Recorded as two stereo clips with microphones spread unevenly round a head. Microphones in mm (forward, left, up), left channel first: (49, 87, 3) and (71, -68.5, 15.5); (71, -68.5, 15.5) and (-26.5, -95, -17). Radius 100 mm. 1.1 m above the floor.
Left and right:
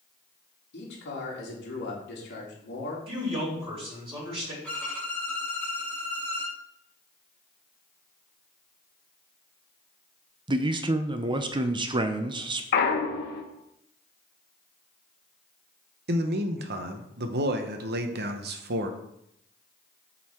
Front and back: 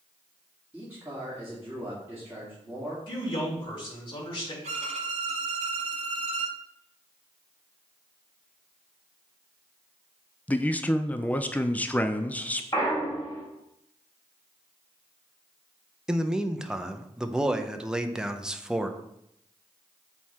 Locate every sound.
0.7 s a man speaking: 115° left, 2 m
3.1 s a man speaking: 25° right, 4 m
4.6 s a violin: 175° right, 1.3 m
10.5 s a man speaking: 85° right, 0.5 m
12.7 s a clunk: 85° left, 1.0 m
16.1 s a man speaking: 95° right, 0.8 m